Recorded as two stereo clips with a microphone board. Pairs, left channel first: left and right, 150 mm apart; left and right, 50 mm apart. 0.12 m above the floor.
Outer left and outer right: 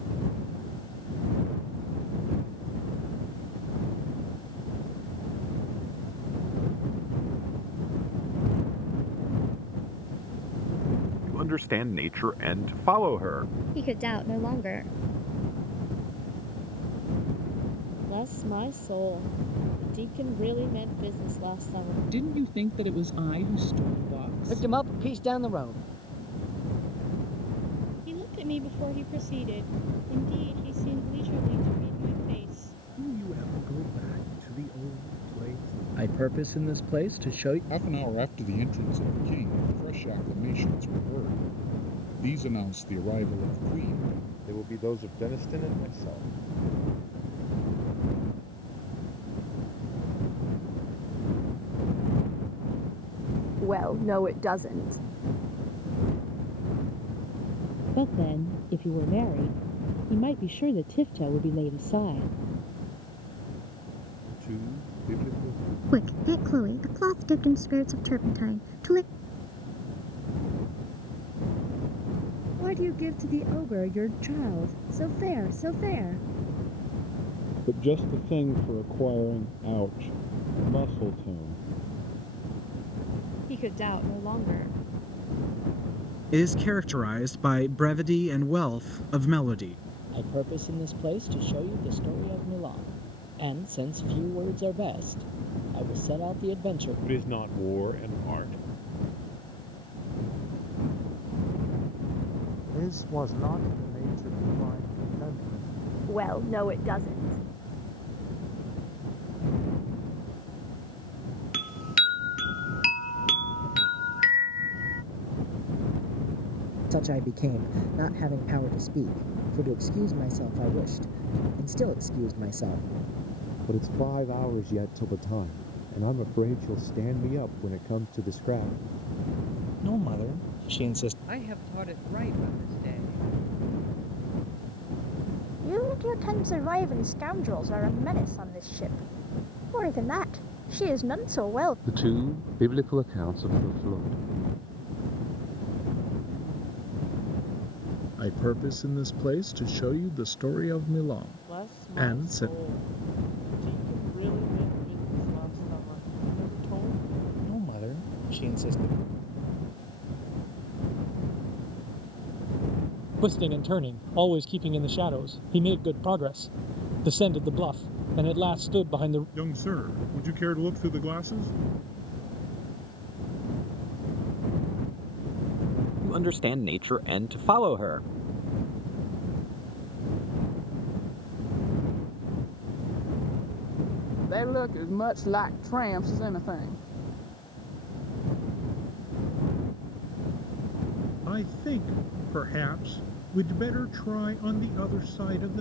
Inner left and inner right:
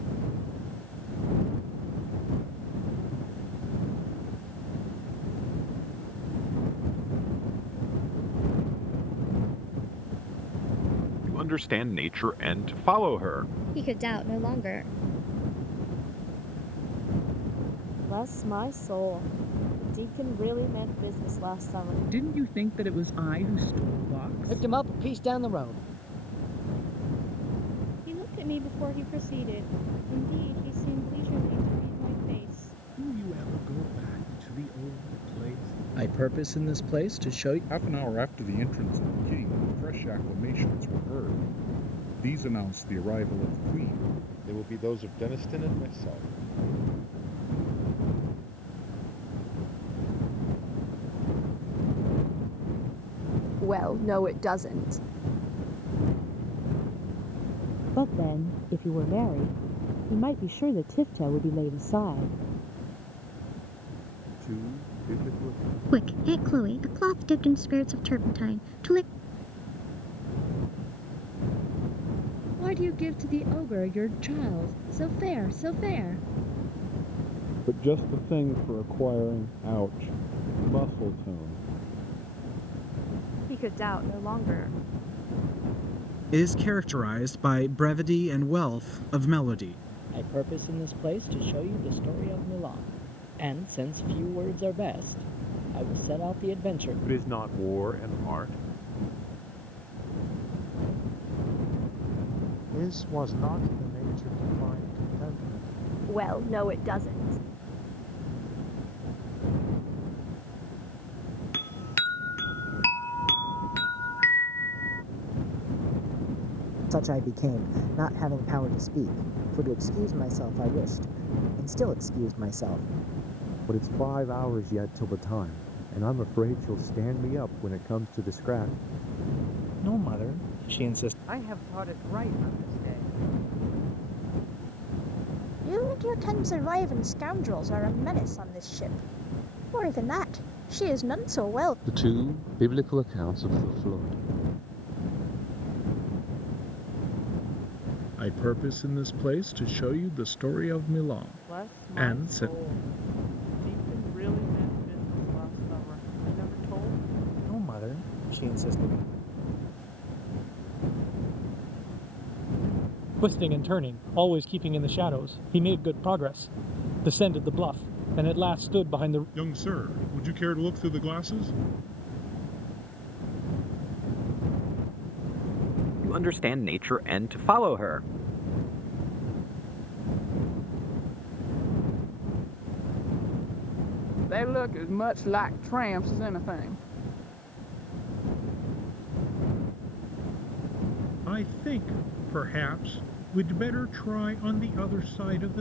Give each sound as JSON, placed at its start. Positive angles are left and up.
{"t": 11.3, "sound": "a man speaking", "side_deg": -15}
{"t": 13.8, "sound": "a woman speaking", "side_deg": 10}
{"t": 18.1, "sound": "a woman speaking", "side_deg": -65}
{"t": 22.0, "sound": "a woman speaking", "side_deg": -45}
{"t": 24.5, "sound": "a man speaking", "side_deg": 5}
{"t": 28.1, "sound": "a woman speaking", "side_deg": -50}
{"t": 33.0, "sound": "a man speaking", "side_deg": -15}
{"t": 36.0, "sound": "a man speaking", "side_deg": -10}
{"t": 37.7, "sound": "a man speaking", "side_deg": 50}
{"t": 44.5, "sound": "a man speaking", "side_deg": 15}
{"t": 53.6, "sound": "a woman speaking", "side_deg": -10}
{"t": 58.0, "sound": "a woman speaking", "side_deg": 65}
{"t": 64.3, "sound": "a man speaking", "side_deg": -65}
{"t": 65.9, "sound": "a woman speaking", "side_deg": -20}
{"t": 72.6, "sound": "a woman speaking", "side_deg": -15}
{"t": 77.7, "sound": "a man speaking", "side_deg": 50}
{"t": 83.5, "sound": "a woman speaking", "side_deg": 55}
{"t": 86.3, "sound": "a man speaking", "side_deg": 0}
{"t": 90.1, "sound": "a man speaking", "side_deg": -35}
{"t": 97.0, "sound": "a man speaking", "side_deg": 65}
{"t": 102.7, "sound": "a man speaking", "side_deg": 15}
{"t": 106.1, "sound": "a woman speaking", "side_deg": 10}
{"t": 111.5, "sound": "a chime", "side_deg": 60}
{"t": 116.9, "sound": "a man speaking", "side_deg": -75}
{"t": 123.7, "sound": "a man speaking", "side_deg": 55}
{"t": 129.8, "sound": "a man speaking", "side_deg": 40}
{"t": 131.3, "sound": "a man speaking", "side_deg": -80}
{"t": 135.6, "sound": "a woman speaking", "side_deg": -10}
{"t": 141.9, "sound": "a man speaking", "side_deg": -10}
{"t": 148.2, "sound": "a man speaking", "side_deg": 25}
{"t": 151.5, "sound": "a woman speaking", "side_deg": 35}
{"t": 157.4, "sound": "a man speaking", "side_deg": 65}
{"t": 163.2, "sound": "a man speaking", "side_deg": -35}
{"t": 169.3, "sound": "a man speaking", "side_deg": -15}
{"t": 176.0, "sound": "a man speaking", "side_deg": -35}
{"t": 184.3, "sound": "a woman speaking", "side_deg": 25}
{"t": 191.3, "sound": "a man speaking", "side_deg": 30}